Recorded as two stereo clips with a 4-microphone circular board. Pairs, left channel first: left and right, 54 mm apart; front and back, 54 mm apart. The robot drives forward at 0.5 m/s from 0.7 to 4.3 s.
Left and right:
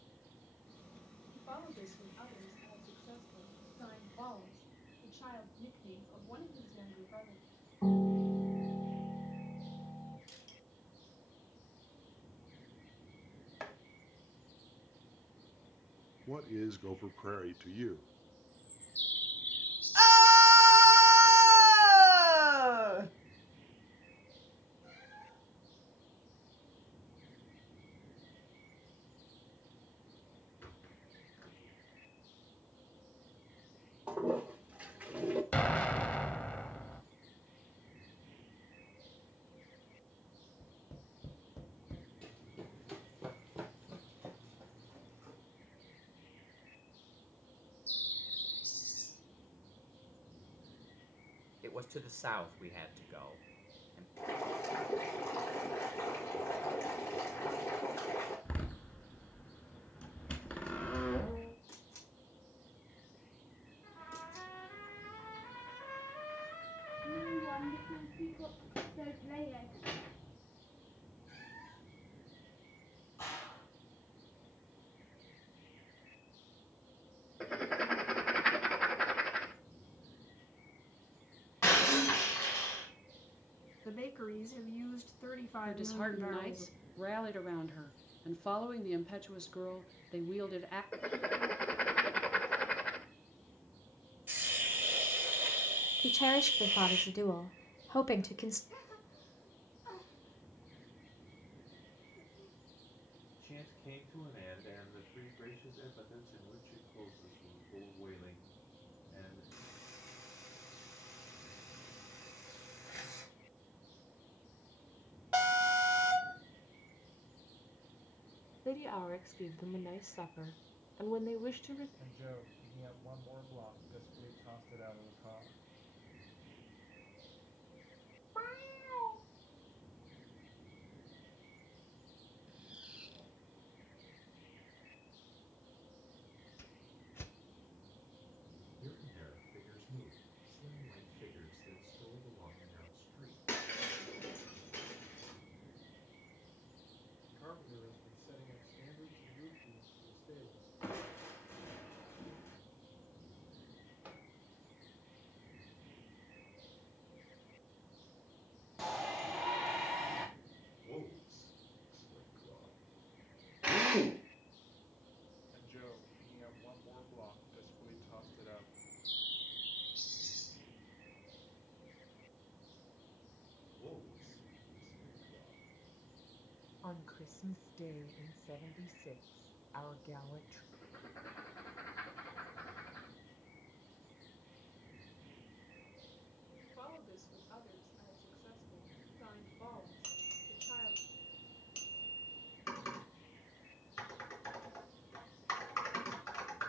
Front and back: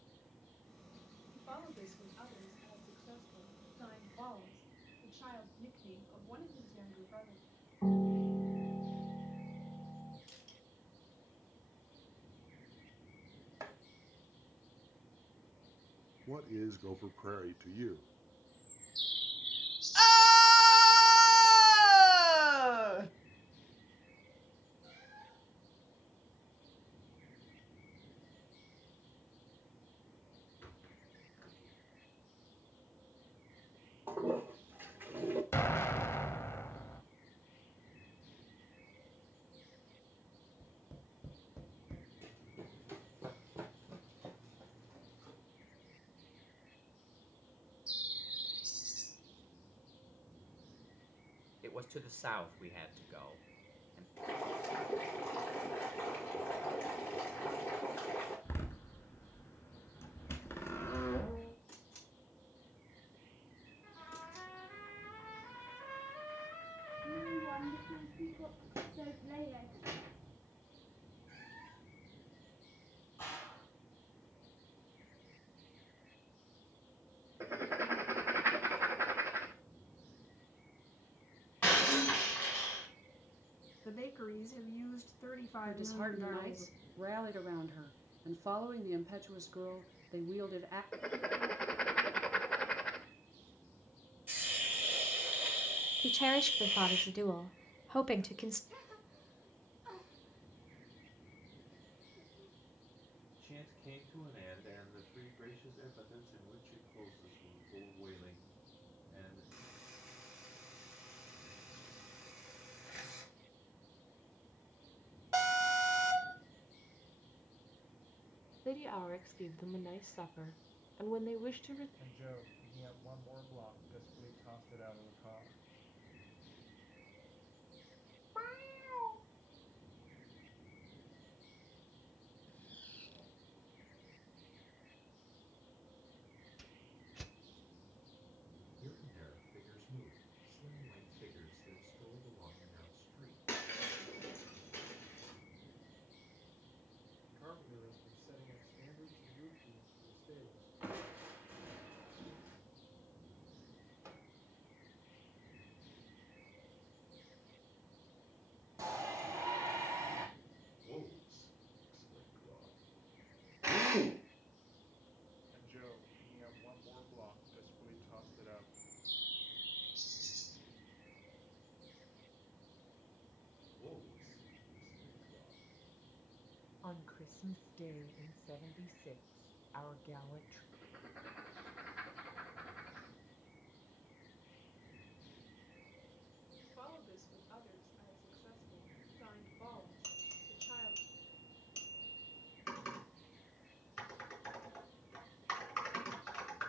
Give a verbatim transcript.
He followed this with others as successful, signed Balls, the child's nickname of one of his younger brothers. What is Gopher Prairie to you? Oh! It was to the south we had to go. And no one because we got don't lay eggs. The bakeries have used thirty-five million barrels. Knights rallied around her, and following the impetuous girl, they wielded axe. He cherished the thought of the duel, hoping to cons- Chance came to an end, and the three gracious epithets in which it closes were full of wailing, and Lady Aurex gave them a nice supper, and when they wished to return, and Joe, picking up one more block, desperately tossed it out of the car. Here and there, figures moved, slim white figures that strolled along the narrow street. The carpenter has been setting up standards and roof beams for the stables. Wolves, exclaimed Rod. And Joe, picking up one more block, desperately tossed it out. Wolves, exclaimed Rod. On Christmas Day in seventy-six, our gallant tr- He followed this with others as successful, signed Balls, the child.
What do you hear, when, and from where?
1.3 s a woman speaking: 65° left, 2.5 m; by 7.5 s 100° left, 2.5 m
7.8 s a piano: 45° left, 1.3 m
10.3 s crushing: 80° left, 3 m
13.6 s chopping: straight behind, 1.3 m
16.3 s a man speaking: 170° right, 0.5 m
18.5 s a bird: 80° left, 0.5 m
19.9 s a scream: 90° right, 0.7 m
24.8 s a cat meowing: 145° right, 3 m
30.6 s a squeak: 50° left, 2.5 m
34.1 s a toilet flushing: 145° right, 0.7 m
35.5 s an explosion: 35° left, 0.7 m
40.6 s tapping: 80° left, 2.0 m
42.2 s running footsteps: 160° left, 2 m; by 45.4 s 125° right, 3 m
47.9 s a bird: 125° left, 0.5 m
51.6 s a man speaking: 130° right, 0.9 m
54.2 s boiling: 55° left, 4.5 m
58.5 s a door slam: 35° left, 1.3 m
61.7 s a camera shutter: 65° left, 4.5 m
63.8 s a trumpet: 80° left, 3.5 m
67.0 s a child speaking: 155° left, 0.8 m
71.3 s a cat meowing: 55° left, 4.5 m
73.2 s a gunshot: 50° left, 4 m
77.4 s writing: 165° left, 1.1 m
81.6 s breaking glass: 65° left, 4.5 m
83.8 s a woman speaking: 45° left, 1.2 m
85.7 s a woman speaking: 170° left, 0.9 m
90.9 s writing: 65° left, 0.8 m
94.3 s a hiss: 140° right, 1.6 m
96.0 s a woman speaking: 80° left, 0.8 m
98.7 s a gasp: 105° left, 1.1 m
103.3 s a man speaking: 105° left, 1.4 m
109.5 s a buzzer: 100° left, 3 m
115.3 s an alarm: 150° right, 2.5 m
118.7 s a woman speaking: 60° left, 0.7 m
122.0 s a man speaking: 110° right, 0.8 m
128.3 s a cat meowing: 105° left, 1.3 m
132.5 s a squeak: 30° right, 0.6 m
136.6 s a whoosh: 90° left, 0.5 m
138.8 s a man speaking: 160° right, 4 m
143.5 s breaking glass: 50° left, 2.5 m
147.3 s a man speaking: 135° left, 2.0 m
150.8 s crushing: 125° left, 1.4 m
154.0 s a microwave: 150° right, 1.2 m
158.8 s a shout: 175° right, 1.7 m
160.8 s a man speaking: 60° left, 5 m
163.6 s a drill: 160° right, 1.6 m
165.5 s a man speaking: 125° left, 1.2 m
168.7 s a bird: 155° left, 1.7 m
173.8 s a man speaking: 60° left, 5 m
176.8 s a woman speaking: 55° left, 0.7 m
180.7 s writing: 105° left, 2 m
186.6 s a woman speaking: 80° left, 2.5 m
190.0 s a bell: 155° right, 2.5 m
192.7 s typing on a keyboard: 75° left, 4.5 m